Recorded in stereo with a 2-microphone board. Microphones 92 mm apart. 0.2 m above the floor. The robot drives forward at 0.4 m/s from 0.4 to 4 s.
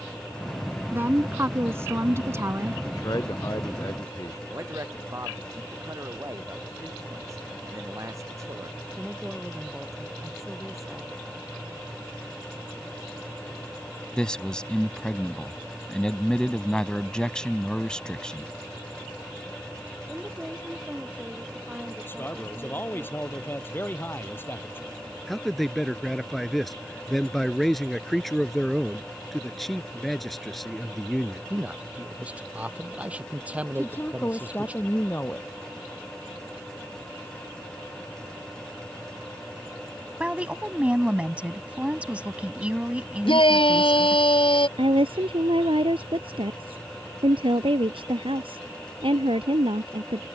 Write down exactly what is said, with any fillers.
Then Popular stormed the tower, tried to hide his agitation. Dwight directed Bob to keep the cutter away about three points, and then Lance the tiller to make door was unbolted, and Sylvia said, This was impregnable, and admitted of neither objection nor restriction. Scarboroughs have always held their heads very high in Staffordshire. How could they better gratify this than by raising a creature of their own to the chief magistracy of the Union? Do not repeat it, Mister Popham. I should contaminate the premises. You can't go a step, and you know it. While the old man lamented, Florence was looking eerily into the face of the... I listened to my rider's footsteps until they reached the house, and heard him knock at the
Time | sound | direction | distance
0.9 | a woman speaking | 25° right (ahead or behind) | ?
2.9 | a man speaking | 40° left (ahead or behind) | ?
4.5 | a man speaking | 35° right (ahead or behind) | ?
9.0 | a woman speaking | centre (ahead or behind) | ?
14.2 | a man speaking | 10° left (ahead or behind) | ?
20.1 | a woman speaking | 10° right (ahead or behind) | ?
22.1 | a man speaking | 25° left (ahead or behind) | ?
25.3 | a man speaking | centre (ahead or behind) | ?
31.5 | a man speaking | 15° right (ahead or behind) | ?
33.8 | a woman speaking | 20° left (ahead or behind) | ?
40.2 | a woman speaking | 15° right (ahead or behind) | ?
43.2 | a shout | 70° left (ahead or behind) | ?
44.8 | a woman speaking | 75° right (ahead or behind) | ?